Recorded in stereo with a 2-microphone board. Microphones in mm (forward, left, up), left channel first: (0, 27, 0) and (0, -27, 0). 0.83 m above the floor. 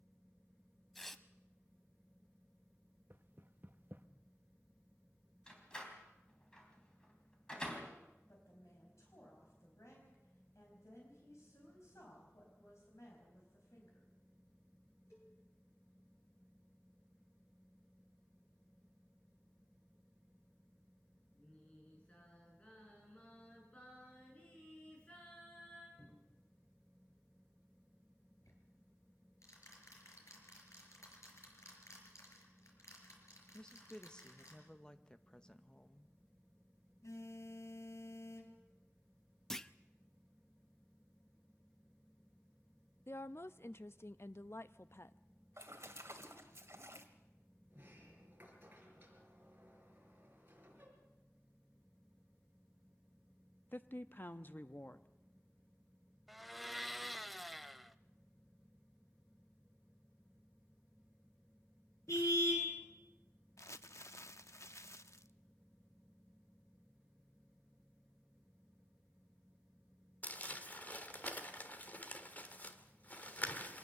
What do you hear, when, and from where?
0.9 s tearing paper: 5° left (ahead or behind), 0.8 m
3.1 s knocking: 40° right (ahead or behind), 1.0 m
5.5 s a door slam: 15° left (ahead or behind), 3.5 m
8.3 s a woman speaking: 80° left, 4.5 m
15.1 s a cowbell: 65° left (ahead or behind), 10 m
21.4 s singing: 25° left (ahead or behind), 6.5 m
26.0 s a cupboard door: 70° left (ahead or behind), 4 m
28.4 s ticking: 75° left (ahead or behind), 5 m
33.5 s a woman speaking: 20° left (ahead or behind), 0.8 m
37.0 s a phone buzzing: 85° left, 3 m
39.5 s a clunk: 10° left (ahead or behind), 0.5 m
43.1 s a woman speaking: 60° left (ahead or behind), 0.5 m
45.6 s a splash: 65° right (ahead or behind), 2.0 m
47.7 s a sliding door: 40° right (ahead or behind), 5.5 m
53.7 s a woman speaking: 45° left (ahead or behind), 0.8 m
56.3 s a blender: 5° right (ahead or behind), 0.6 m
62.1 s a car horn: 80° left, 4.5 m
63.6 s crumpling: 75° left (ahead or behind), 0.5 m
70.2 s crumpling: 35° left (ahead or behind), 1.6 m